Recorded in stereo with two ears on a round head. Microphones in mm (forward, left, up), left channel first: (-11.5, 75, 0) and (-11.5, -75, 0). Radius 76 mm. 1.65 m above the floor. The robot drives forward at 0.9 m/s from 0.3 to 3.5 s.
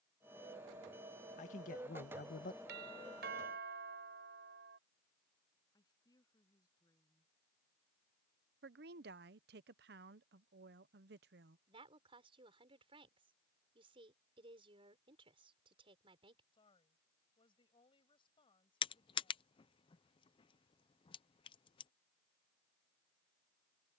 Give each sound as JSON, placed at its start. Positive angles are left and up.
{"t": 1.4, "sound": "a man speaking", "side_deg": 45}
{"t": 2.7, "sound": "a doorbell", "side_deg": -75}
{"t": 5.7, "sound": "a woman speaking", "side_deg": 25}
{"t": 8.6, "sound": "a woman speaking", "side_deg": -65}
{"t": 11.7, "sound": "a woman speaking", "side_deg": -35}
{"t": 16.5, "sound": "a woman speaking", "side_deg": 30}
{"t": 18.8, "sound": "crushing", "side_deg": 30}